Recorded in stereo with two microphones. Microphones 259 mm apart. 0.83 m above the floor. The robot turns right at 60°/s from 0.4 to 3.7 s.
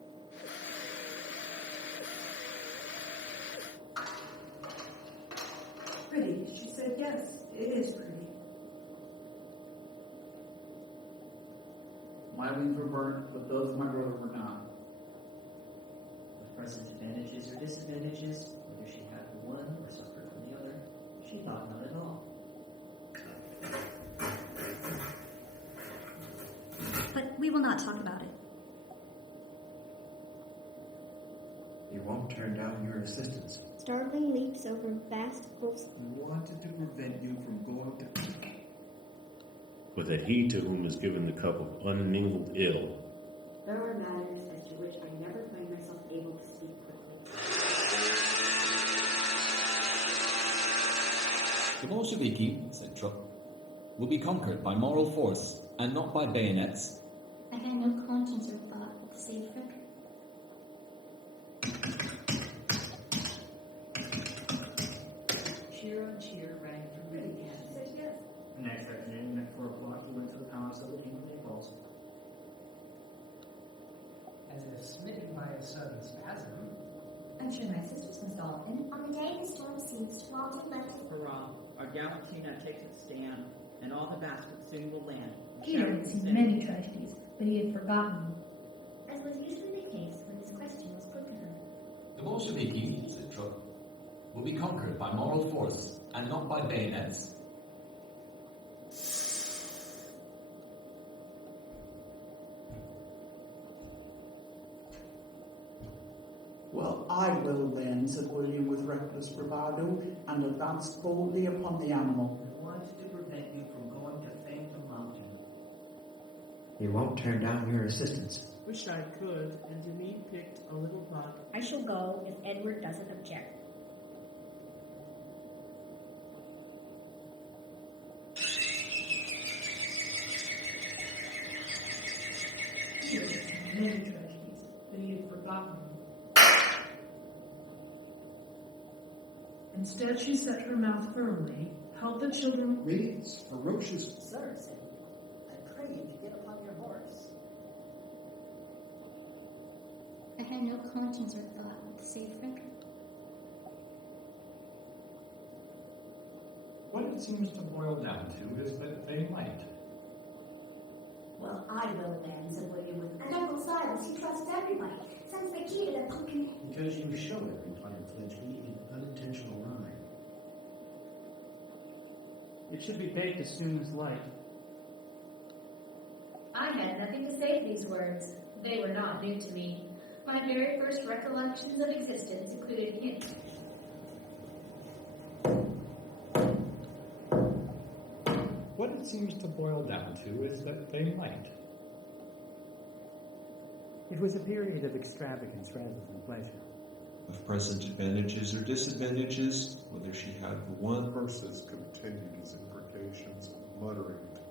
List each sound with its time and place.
4.0 s a dropped coin: 15° right (ahead or behind), 2 m
6.1 s a woman speaking: 60° right (ahead or behind), 3.5 m
12.3 s a man speaking: 35° right (ahead or behind), 2 m
16.4 s a man speaking: 30° right (ahead or behind), 1.1 m
23.1 s a squeak: 40° right (ahead or behind), 3.5 m
27.1 s a woman speaking: 60° left (ahead or behind), 0.7 m
31.9 s a man speaking: 35° right (ahead or behind), 1.7 m
33.8 s a woman speaking: 25° right (ahead or behind), 0.7 m
36.0 s a man speaking: 35° left (ahead or behind), 1.1 m
38.1 s crushing: 65° right (ahead or behind), 2 m
40.0 s a man speaking: 35° right (ahead or behind), 0.6 m
43.7 s a woman speaking: 50° right (ahead or behind), 1.5 m
47.2 s a blender: 75° right (ahead or behind), 2.5 m
51.8 s a man speaking: 25° right (ahead or behind), 0.7 m
57.5 s a woman speaking: 20° left (ahead or behind), 1.1 m
61.6 s typing on a keyboard: 85° right, 1.1 m
65.7 s a woman speaking: 25° right (ahead or behind), 3.5 m
67.1 s a woman speaking: 40° right (ahead or behind), 1.9 m
68.5 s a man speaking: 70° right (ahead or behind), 4 m
74.5 s a man speaking: 80° right, 2.5 m
77.4 s a woman speaking: 60° right (ahead or behind), 3 m
78.9 s a woman speaking: 75° right (ahead or behind), 3.5 m
81.1 s a woman speaking: 55° right (ahead or behind), 0.6 m
85.6 s a woman speaking: 25° left (ahead or behind), 1.0 m
89.1 s a woman speaking: 40° right (ahead or behind), 3.5 m
92.2 s a man speaking: 20° right (ahead or behind), 2.5 m
98.9 s a whoosh: centre (ahead or behind), 0.9 m
101.7 s a whoosh: 20° right (ahead or behind), 2 m
106.7 s a woman speaking: 15° right (ahead or behind), 1.7 m
112.4 s a man speaking: 50° right (ahead or behind), 3 m
116.8 s a man speaking: 15° left (ahead or behind), 1.1 m
118.7 s a woman speaking: 50° left (ahead or behind), 0.7 m
121.5 s a woman speaking: 25° right (ahead or behind), 0.9 m
128.4 s a bird: 55° right (ahead or behind), 1.1 m
133.0 s a woman speaking: 30° right (ahead or behind), 4 m
136.4 s a clap: 65° right (ahead or behind), 1.3 m
139.7 s a woman speaking: 45° right (ahead or behind), 2 m
142.8 s a man speaking: 35° right (ahead or behind), 0.9 m
144.2 s a man speaking: 10° right (ahead or behind), 1.5 m
150.4 s a woman speaking: 35° right (ahead or behind), 1.0 m
156.9 s a man speaking: 70° right (ahead or behind), 3 m
161.4 s a woman speaking: 70° right (ahead or behind), 3.5 m
163.2 s a woman speaking: 55° right (ahead or behind), 3.5 m
166.6 s a man speaking: 45° right (ahead or behind), 2.5 m
172.7 s a man speaking: 15° left (ahead or behind), 0.8 m
176.5 s a woman speaking: 70° right (ahead or behind), 2.5 m
183.2 s tapping: 25° right (ahead or behind), 1.5 m
188.8 s a man speaking: 30° left (ahead or behind), 0.8 m
194.1 s a man speaking: 10° left (ahead or behind), 0.5 m
197.3 s a man speaking: 25° right (ahead or behind), 0.8 m
201.1 s a man speaking: 10° right (ahead or behind), 0.9 m